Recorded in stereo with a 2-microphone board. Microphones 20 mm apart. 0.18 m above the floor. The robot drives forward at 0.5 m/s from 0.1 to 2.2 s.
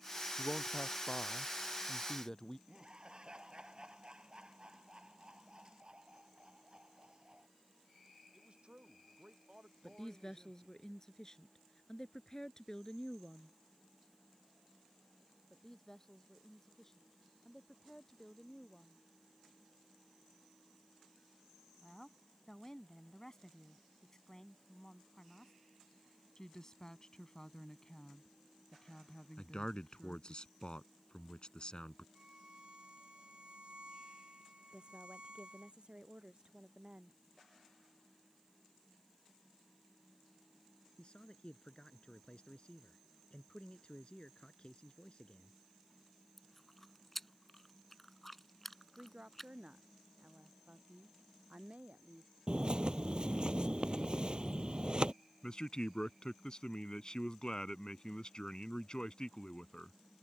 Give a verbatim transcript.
You won't pass by and see that we... But these vessels were insufficient, and they prepared to build a new one. But these vessels were insufficient, and they prepared to build a new one. Well, go in then, the rest of you, exclaimed Montparnasse. She dispatched her father in a cab, the cab having... I darted towards the spot from which the sound... D'Esval went to give the necessary orders to one of the men. He saw that he had forgotten to replace the receiver, and putting it to his ear caught Casey's voice again. Three drops are enough, Ella Buffy. I may at least... Mister T. Brooke took this to mean that she was glad at making this journey and rejoiced equally with her.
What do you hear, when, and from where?
0.4 s a man speaking: 35° left (ahead or behind); by 2.6 s 30° left (ahead or behind)
2.7 s laughter: 45° right (ahead or behind)
8.3 s a man speaking: 50° right (ahead or behind)
9.8 s a woman speaking: 30° left (ahead or behind)
15.5 s a woman speaking: 20° left (ahead or behind)
21.8 s a woman speaking: 25° left (ahead or behind)
26.4 s a woman speaking: 30° left (ahead or behind)
29.4 s a man speaking: 45° left (ahead or behind)
32.1 s a violin: 55° right (ahead or behind)
34.7 s a woman speaking: 55° right (ahead or behind)
41.0 s a man speaking: 50° left (ahead or behind)
46.4 s chewing: 10° left (ahead or behind)
48.9 s a woman speaking: 65° right (ahead or behind)
52.5 s a bird: 45° right (ahead or behind)
55.4 s a man speaking: 40° left (ahead or behind)